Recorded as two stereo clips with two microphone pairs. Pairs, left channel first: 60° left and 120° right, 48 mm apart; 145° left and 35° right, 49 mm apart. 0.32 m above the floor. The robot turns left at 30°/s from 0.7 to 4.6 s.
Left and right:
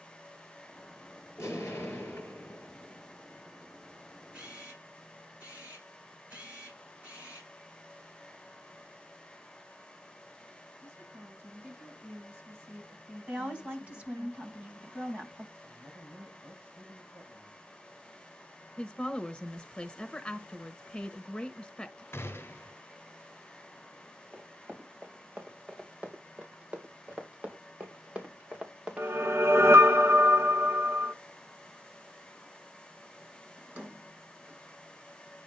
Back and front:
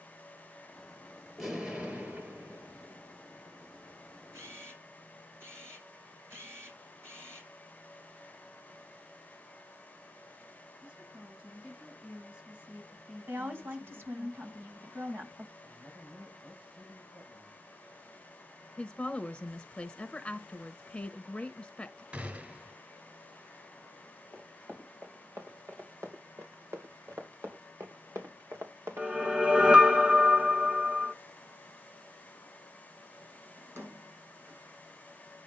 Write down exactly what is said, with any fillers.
suppose when people use received They always like to swim in company with a grown up. I never knew it could be put right. His followers in this place ever afterwards paid a great respect to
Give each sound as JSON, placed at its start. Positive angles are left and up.
{"t": 1.4, "sound": "an explosion", "azimuth_deg": 45, "distance_m": 3.0}
{"t": 4.3, "sound": "a camera shutter", "azimuth_deg": -55, "distance_m": 3.5}
{"t": 10.8, "sound": "a woman speaking", "azimuth_deg": -95, "distance_m": 4.5}
{"t": 13.3, "sound": "a woman speaking", "azimuth_deg": -60, "distance_m": 2.5}
{"t": 15.6, "sound": "a man speaking", "azimuth_deg": -90, "distance_m": 5.0}
{"t": 18.8, "sound": "a woman speaking", "azimuth_deg": 105, "distance_m": 1.3}
{"t": 22.1, "sound": "a gunshot", "azimuth_deg": 20, "distance_m": 1.8}
{"t": 24.3, "sound": "running footsteps", "azimuth_deg": -65, "distance_m": 5.0}
{"t": 29.0, "sound": "a whoosh", "azimuth_deg": -95, "distance_m": 1.0}
{"t": 33.6, "sound": "a drawer", "azimuth_deg": -70, "distance_m": 3.0}